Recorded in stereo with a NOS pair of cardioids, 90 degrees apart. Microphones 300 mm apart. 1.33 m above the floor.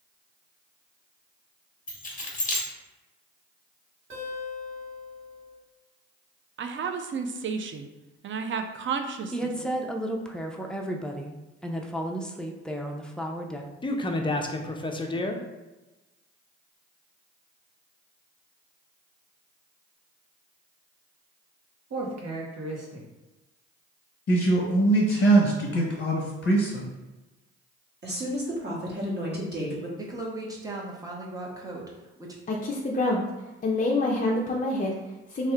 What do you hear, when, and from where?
1.9 s keys jangling: 30° left, 1.0 m
4.1 s a guitar: 45° right, 2.0 m
6.6 s a woman speaking: 45° right, 0.5 m
9.3 s a woman speaking: 5° left, 0.6 m
13.8 s a man speaking: 20° left, 0.6 m
21.9 s a man speaking: 65° right, 1.3 m
24.3 s a man speaking: 45° left, 1.3 m
28.0 s a woman speaking: 40° right, 1.5 m
30.0 s a woman speaking: 15° right, 0.9 m
32.5 s a woman speaking: 30° left, 0.5 m